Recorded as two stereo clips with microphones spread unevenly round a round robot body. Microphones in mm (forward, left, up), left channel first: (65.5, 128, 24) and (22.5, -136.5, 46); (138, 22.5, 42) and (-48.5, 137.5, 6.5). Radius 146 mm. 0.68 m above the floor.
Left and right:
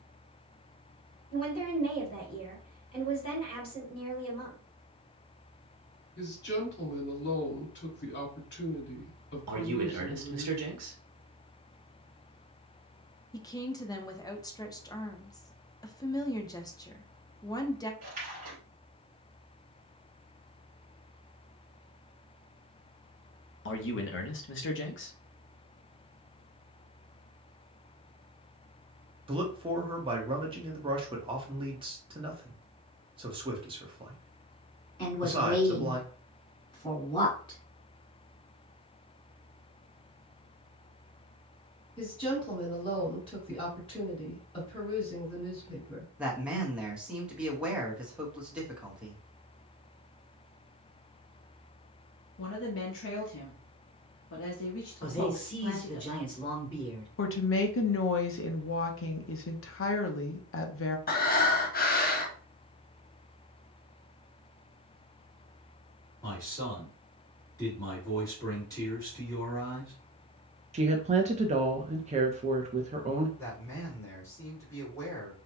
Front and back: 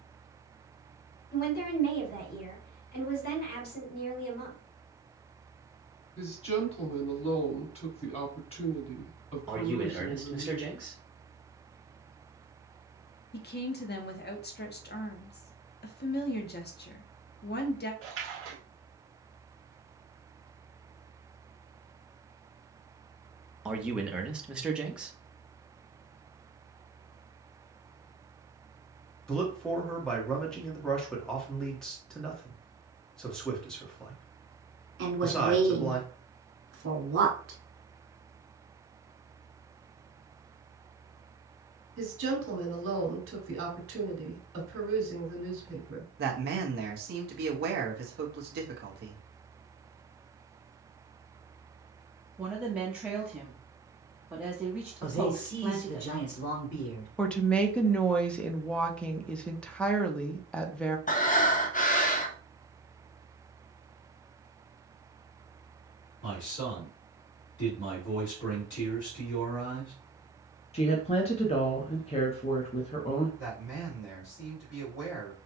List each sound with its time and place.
1.3 s a woman speaking: 15° left, 2.5 m
6.2 s a woman speaking: 35° left, 2.5 m
9.5 s a man speaking: 130° right, 1.5 m
13.3 s a woman speaking: 10° left, 1.0 m
18.0 s a splash: 160° right, 1.3 m
23.6 s a man speaking: 75° left, 0.9 m
29.3 s a man speaking: 145° right, 1.0 m
35.0 s a woman speaking: 150° left, 2 m
42.0 s a woman speaking: 150° left, 1.9 m
46.2 s a man speaking: 170° left, 1.2 m
52.4 s a woman speaking: 75° left, 1.1 m
55.0 s a man speaking: 10° left, 2.5 m
57.2 s a woman speaking: 60° left, 0.9 m
61.1 s breathing: 25° left, 0.8 m
66.2 s a man speaking: 5° left, 2.5 m
70.7 s a woman speaking: 75° right, 0.7 m
73.4 s a man speaking: straight ahead, 2.5 m